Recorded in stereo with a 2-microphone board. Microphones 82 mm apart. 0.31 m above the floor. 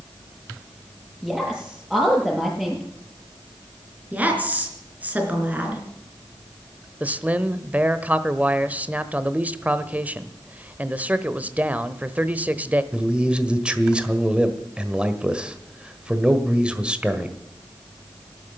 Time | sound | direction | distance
1.2 | a woman speaking | 5° right (ahead or behind) | 6.5 m
4.1 | a woman speaking | 20° right (ahead or behind) | 4 m
7.0 | a man speaking | 20° right (ahead or behind) | 0.9 m
12.9 | a man speaking | 15° right (ahead or behind) | 1.4 m